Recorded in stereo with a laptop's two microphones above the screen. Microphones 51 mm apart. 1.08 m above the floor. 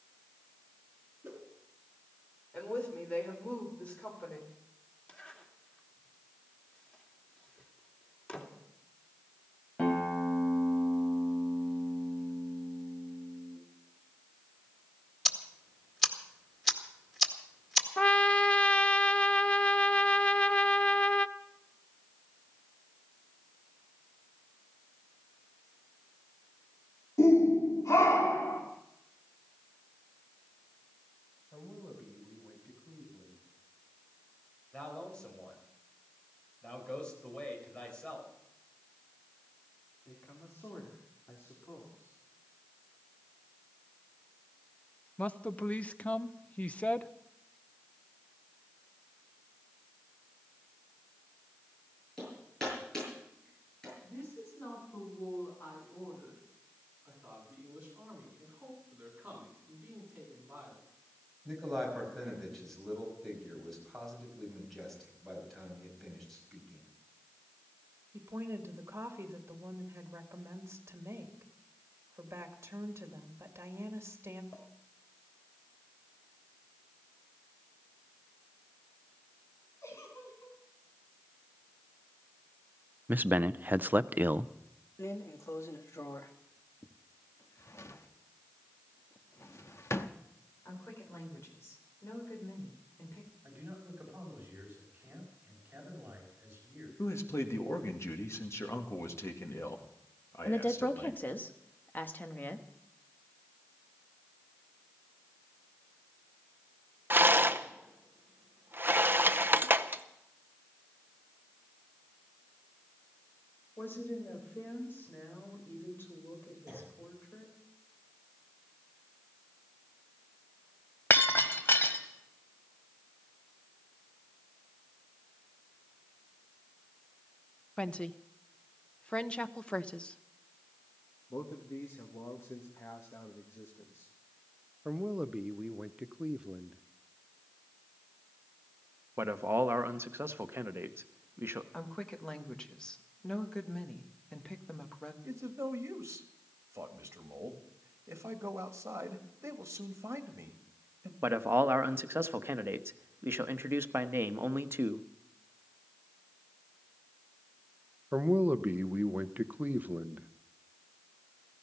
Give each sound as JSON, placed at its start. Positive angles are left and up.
{"t": 1.2, "sound": "a whoosh", "side_deg": -30, "distance_m": 4.0}
{"t": 2.5, "sound": "a woman speaking", "side_deg": 30, "distance_m": 4.0}
{"t": 5.1, "sound": "a zipper", "side_deg": 30, "distance_m": 3.0}
{"t": 9.8, "sound": "a guitar", "side_deg": 25, "distance_m": 2.5}
{"t": 15.2, "sound": "ticking", "side_deg": 5, "distance_m": 2.0}
{"t": 18.0, "sound": "a trumpet", "side_deg": 20, "distance_m": 0.6}
{"t": 27.2, "sound": "a shout", "side_deg": 80, "distance_m": 2.0}
{"t": 31.5, "sound": "a man speaking", "side_deg": 85, "distance_m": 7.0}
{"t": 34.7, "sound": "a man speaking", "side_deg": 20, "distance_m": 4.0}
{"t": 40.0, "sound": "a woman speaking", "side_deg": 60, "distance_m": 3.0}
{"t": 45.2, "sound": "a man speaking", "side_deg": 30, "distance_m": 0.8}
{"t": 52.2, "sound": "hammering", "side_deg": 10, "distance_m": 8.5}
{"t": 54.0, "sound": "a woman speaking", "side_deg": 50, "distance_m": 8.5}
{"t": 57.0, "sound": "a man speaking", "side_deg": -20, "distance_m": 9.0}
{"t": 61.5, "sound": "a man speaking", "side_deg": 5, "distance_m": 5.5}
{"t": 68.1, "sound": "a woman speaking", "side_deg": -60, "distance_m": 2.0}
{"t": 74.5, "sound": "a clink", "side_deg": 85, "distance_m": 4.0}
{"t": 79.8, "sound": "a giggle", "side_deg": 75, "distance_m": 5.0}
{"t": 83.1, "sound": "a man speaking", "side_deg": -35, "distance_m": 0.5}
{"t": 85.0, "sound": "a drawer", "side_deg": 70, "distance_m": 1.0}
{"t": 90.7, "sound": "a woman speaking", "side_deg": 65, "distance_m": 4.0}
{"t": 93.4, "sound": "a man speaking", "side_deg": -30, "distance_m": 5.0}
{"t": 97.0, "sound": "a man speaking", "side_deg": 70, "distance_m": 2.0}
{"t": 100.5, "sound": "a woman speaking", "side_deg": 40, "distance_m": 1.1}
{"t": 107.1, "sound": "a rattle", "side_deg": -40, "distance_m": 0.7}
{"t": 113.8, "sound": "a woman speaking", "side_deg": 45, "distance_m": 3.5}
{"t": 116.7, "sound": "a clunk", "side_deg": -10, "distance_m": 8.5}
{"t": 121.1, "sound": "breaking glass", "side_deg": 45, "distance_m": 1.4}
{"t": 127.8, "sound": "a woman speaking", "side_deg": 20, "distance_m": 0.9}
{"t": 131.3, "sound": "a man speaking", "side_deg": 60, "distance_m": 1.6}
{"t": 134.8, "sound": "a man speaking", "side_deg": -15, "distance_m": 0.5}
{"t": 139.2, "sound": "a man speaking", "side_deg": -55, "distance_m": 1.0}
{"t": 141.7, "sound": "a woman speaking", "side_deg": 15, "distance_m": 1.1}
{"t": 145.2, "sound": "a man speaking", "side_deg": -70, "distance_m": 1.8}
{"t": 151.2, "sound": "a man speaking", "side_deg": -55, "distance_m": 0.9}
{"t": 158.1, "sound": "a man speaking", "side_deg": -35, "distance_m": 0.8}